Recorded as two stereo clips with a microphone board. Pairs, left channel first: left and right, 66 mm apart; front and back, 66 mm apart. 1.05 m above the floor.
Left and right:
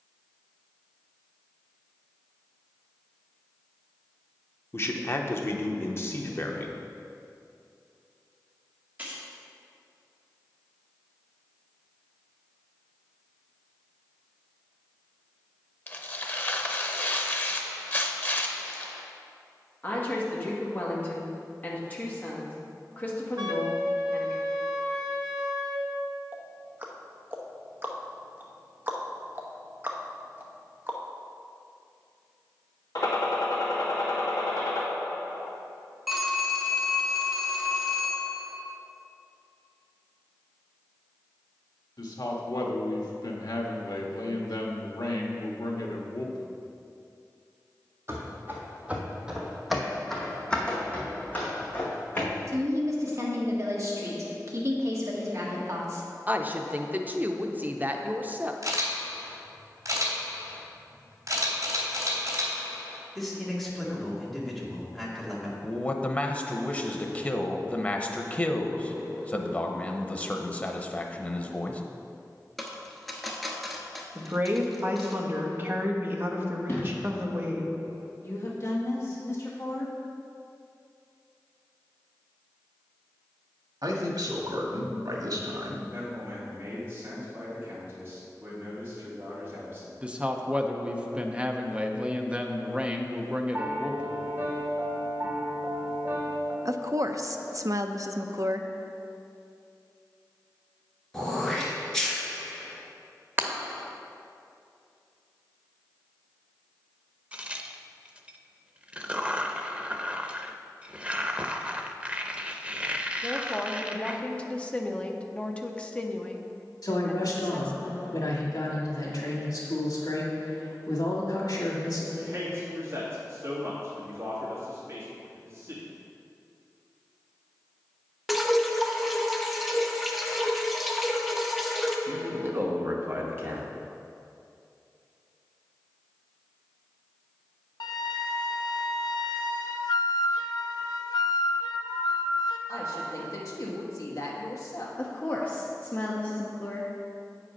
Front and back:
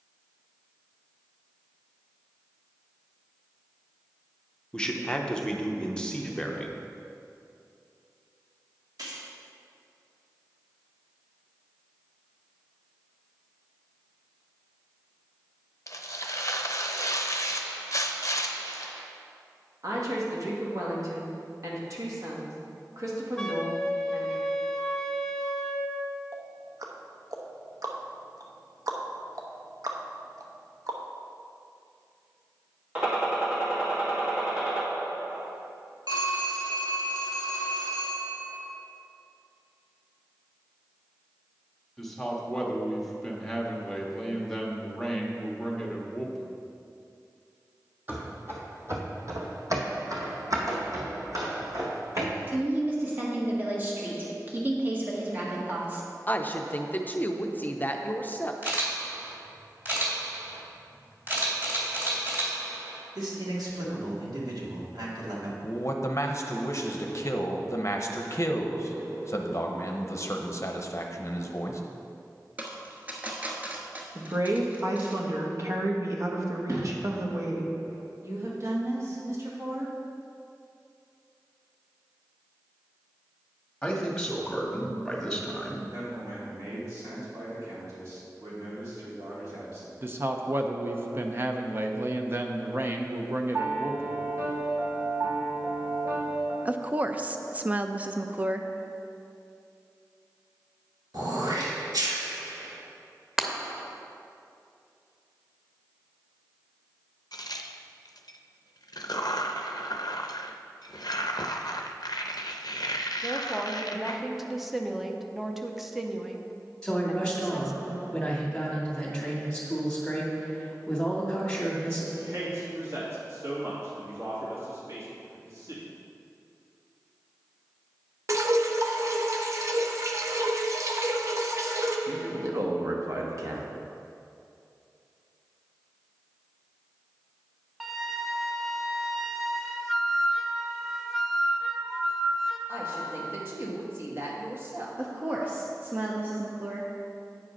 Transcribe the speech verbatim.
We should act as we do in seafaring. I chose the Duke of Wellington and two sons, Christopher North and... This hot weather we've been having lately, and then the rain will bring it a whooping. Soon he was descending the village street, keeping pace with his rapid thoughts. I should think that you would see that yourself. This inexplicable individual acted like a... What the master wishes to kill, the master kills, said the dogman with a certain satisfaction in his voice. The brave Icelander carried me out of the reach of the wave. You have done this, Mister Ford? I think so, Carton, by this time. That moment made sense by the Countess, who had noticed her daughter's absence. This hot weather we've been having lately, and then the rain will bring it a whooping. Of course, smiled Missus McClure. Therefore, he had nothing to dissimulate nor to extenuate. So I rushed on when I had got into that training school scrape with all the cocksureness. Hence he resents it so much that he's offered us a spaceport in his city. Beautiful, replied the captain. I should think that you would see that yourself. Of course, smiled Missus McClure.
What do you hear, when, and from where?
4.7 s a man speaking: 70° left, 0.8 m
9.0 s keys jangling: 155° right, 1.9 m
15.9 s tearing paper: 30° left, 0.7 m
19.8 s a woman speaking: 150° left, 1.8 m
23.4 s a flute: 85° right, 0.9 m
26.3 s ticking: 150° right, 0.8 m
33.0 s a gunshot: 110° left, 2 m
36.1 s a phone ringing: 175° right, 1.7 m
42.0 s a man speaking: 85° left, 1.3 m
48.1 s running footsteps: 125° right, 1.7 m; by 52.4 s 145° left, 3 m
52.5 s a woman speaking: 120° right, 1.6 m
56.3 s a woman speaking: 40° right, 0.6 m
58.6 s a camera shutter: 120° right, 2.5 m
63.1 s a man speaking: 175° left, 2 m
65.6 s a man speaking: 30° left, 0.8 m
72.6 s a dropped coin: straight behind, 1.1 m
74.2 s a woman speaking: 140° right, 1.2 m
76.7 s an explosion: 145° left, 3 m
78.2 s a woman speaking: 135° left, 1.9 m
83.8 s a man speaking: 80° right, 1.6 m
85.9 s a man speaking: 145° right, 2.5 m
90.0 s a man speaking: 155° right, 0.7 m
93.5 s a piano: 140° right, 1.3 m
96.7 s a woman speaking: 115° right, 0.5 m
101.1 s throat clearing: 170° left, 2.5 m
103.4 s breaking glass: 105° right, 0.8 m
107.3 s a crack: 15° right, 0.5 m
113.2 s a woman speaking: 100° left, 0.6 m
116.8 s a man speaking: 75° left, 2 m
122.2 s a man speaking: 135° right, 2.5 m
128.3 s dripping: straight behind, 0.8 m
132.1 s a man speaking: 140° right, 1.1 m
137.8 s a flute: 90° left, 0.6 m
142.7 s a woman speaking: 125° left, 1.3 m
145.0 s a woman speaking: 140° left, 0.7 m